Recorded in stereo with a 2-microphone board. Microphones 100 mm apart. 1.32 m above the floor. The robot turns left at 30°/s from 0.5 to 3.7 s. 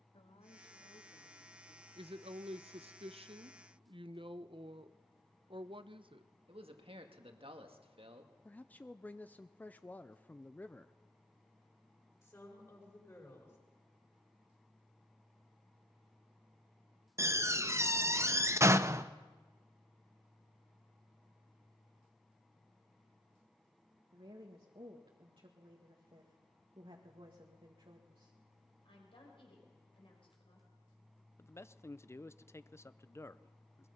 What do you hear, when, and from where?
0.1 s a woman speaking: 105° left, 2.5 m; by 1.9 s 65° left, 2.5 m
2.0 s a woman speaking: 70° right, 0.8 m; by 6.3 s 120° right, 0.8 m
6.5 s a man speaking: 65° right (ahead or behind), 1.8 m
8.4 s a man speaking: 15° left (ahead or behind), 0.5 m
12.2 s a woman speaking: 30° left (ahead or behind), 5.5 m
17.2 s a door slam: 30° right (ahead or behind), 0.6 m
24.1 s a woman speaking: 60° right (ahead or behind), 1.8 m
28.9 s a woman speaking: 65° left (ahead or behind), 6 m
31.4 s a man speaking: 25° left (ahead or behind), 0.5 m